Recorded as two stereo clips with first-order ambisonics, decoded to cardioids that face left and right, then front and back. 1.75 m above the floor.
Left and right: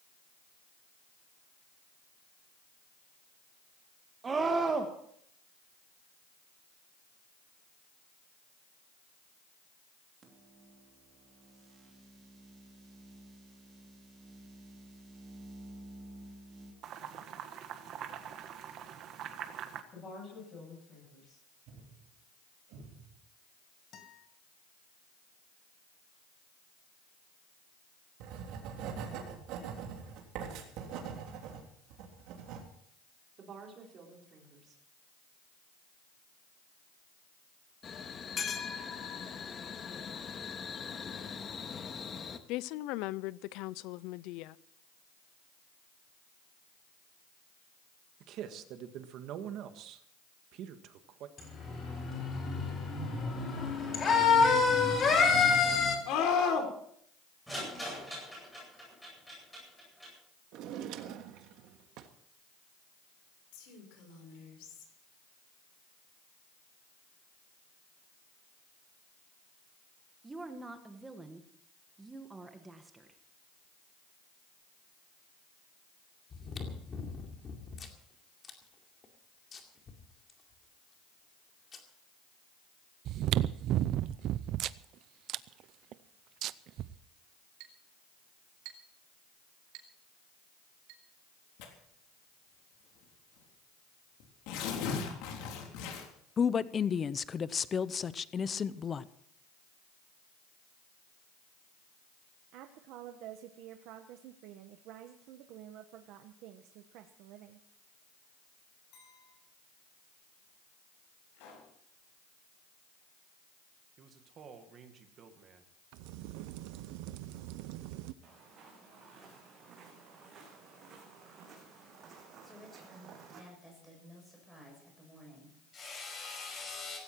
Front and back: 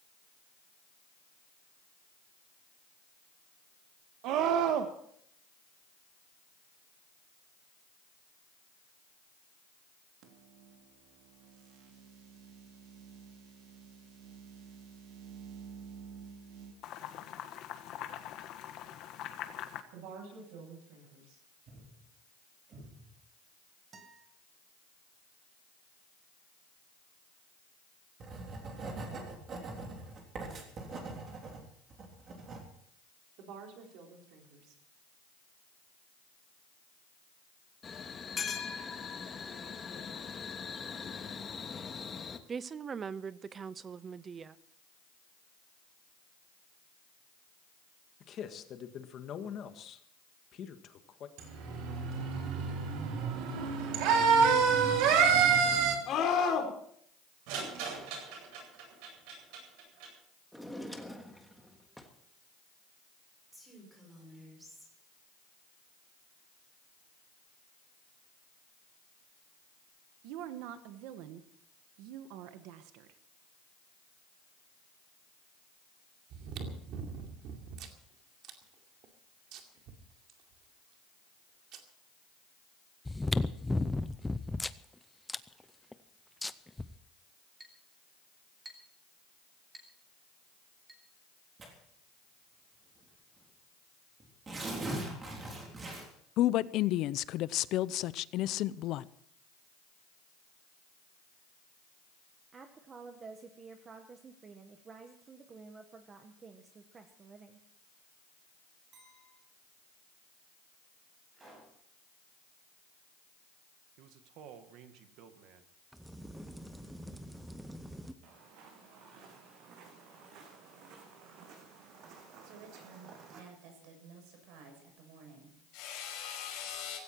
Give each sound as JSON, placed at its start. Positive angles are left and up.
{"t": 4.2, "sound": "a scream", "azimuth_deg": -160, "distance_m": 1.4}
{"t": 10.2, "sound": "a microwave", "azimuth_deg": -155, "distance_m": 3.0}
{"t": 16.8, "sound": "boiling", "azimuth_deg": -45, "distance_m": 1.5}
{"t": 19.9, "sound": "a woman speaking", "azimuth_deg": 160, "distance_m": 9.5}
{"t": 21.7, "sound": "a thud", "azimuth_deg": -120, "distance_m": 9.5}
{"t": 23.9, "sound": "a guitar", "azimuth_deg": 125, "distance_m": 2.0}
{"t": 28.2, "sound": "writing", "azimuth_deg": -120, "distance_m": 3.5}
{"t": 33.4, "sound": "a woman speaking", "azimuth_deg": -150, "distance_m": 4.0}
{"t": 37.8, "sound": "a bell", "azimuth_deg": 50, "distance_m": 1.1}
{"t": 42.5, "sound": "a woman speaking", "azimuth_deg": 115, "distance_m": 0.6}
{"t": 48.2, "sound": "a man speaking", "azimuth_deg": -55, "distance_m": 1.6}
{"t": 51.4, "sound": "a siren", "azimuth_deg": 155, "distance_m": 5.5}
{"t": 56.1, "sound": "a scream", "azimuth_deg": 55, "distance_m": 4.5}
{"t": 57.5, "sound": "a rattle", "azimuth_deg": 175, "distance_m": 9.5}
{"t": 60.5, "sound": "a drawer", "azimuth_deg": -90, "distance_m": 1.5}
{"t": 63.5, "sound": "a woman speaking", "azimuth_deg": 100, "distance_m": 6.5}
{"t": 70.2, "sound": "a woman speaking", "azimuth_deg": -170, "distance_m": 1.3}
{"t": 76.3, "sound": "chewing", "azimuth_deg": 155, "distance_m": 2.0}
{"t": 83.0, "sound": "chewing", "azimuth_deg": -85, "distance_m": 0.5}
{"t": 87.6, "sound": "a clink", "azimuth_deg": -100, "distance_m": 3.0}
{"t": 91.6, "sound": "tearing paper", "azimuth_deg": 110, "distance_m": 4.0}
{"t": 96.4, "sound": "a woman speaking", "azimuth_deg": 25, "distance_m": 0.6}
{"t": 102.5, "sound": "a woman speaking", "azimuth_deg": -115, "distance_m": 1.1}
{"t": 108.9, "sound": "a clink", "azimuth_deg": 135, "distance_m": 9.5}
{"t": 111.3, "sound": "a pop", "azimuth_deg": 105, "distance_m": 10.0}
{"t": 114.0, "sound": "a man speaking", "azimuth_deg": -150, "distance_m": 1.9}
{"t": 115.9, "sound": "a crack", "azimuth_deg": -95, "distance_m": 0.8}
{"t": 118.2, "sound": "footsteps", "azimuth_deg": -150, "distance_m": 7.0}
{"t": 122.4, "sound": "a woman speaking", "azimuth_deg": 175, "distance_m": 7.5}
{"t": 125.7, "sound": "hammering", "azimuth_deg": 25, "distance_m": 6.0}